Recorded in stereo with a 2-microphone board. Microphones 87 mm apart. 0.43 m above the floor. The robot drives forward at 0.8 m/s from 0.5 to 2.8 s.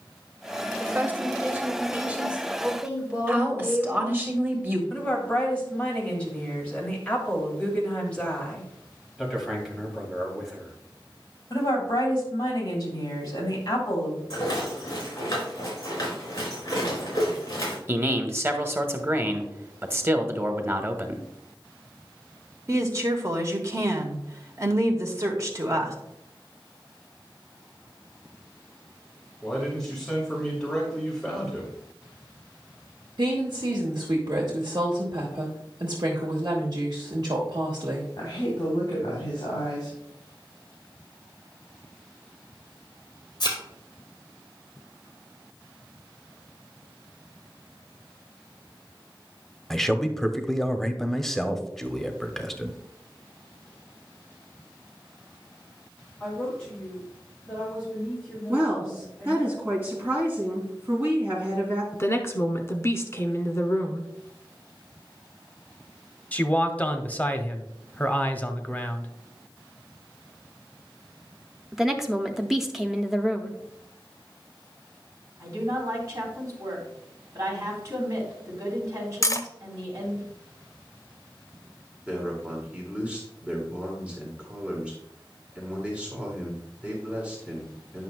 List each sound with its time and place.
0.8 s a woman speaking: 20° right (ahead or behind), 1.0 m; by 4.1 s 10° right (ahead or behind), 1.9 m
3.3 s a woman speaking: 25° right (ahead or behind), 1.4 m
4.9 s a woman speaking: 15° left (ahead or behind), 2.5 m
9.2 s a man speaking: 5° right (ahead or behind), 2.0 m
11.5 s a woman speaking: 45° left (ahead or behind), 3.5 m
14.3 s a rattle: 45° left (ahead or behind), 4 m
17.9 s a man speaking: 30° right (ahead or behind), 1.0 m
22.7 s a woman speaking: 35° right (ahead or behind), 1.2 m
29.4 s a man speaking: 5° left (ahead or behind), 2 m
33.2 s a woman speaking: 55° right (ahead or behind), 1.3 m
38.2 s a woman speaking: 50° left (ahead or behind), 3 m
43.4 s a thud: 55° left (ahead or behind), 1.9 m
49.7 s a man speaking: 5° left (ahead or behind), 0.8 m
56.2 s a woman speaking: 10° left (ahead or behind), 3 m
58.5 s a woman speaking: 20° right (ahead or behind), 3.5 m
61.9 s a woman speaking: 30° left (ahead or behind), 1.0 m
66.3 s a man speaking: 15° left (ahead or behind), 0.8 m
71.7 s a woman speaking: 5° right (ahead or behind), 0.8 m
75.4 s a woman speaking: 35° right (ahead or behind), 3 m
79.2 s cutlery clinking: 35° left (ahead or behind), 0.5 m
82.1 s a man speaking: 15° right (ahead or behind), 1.6 m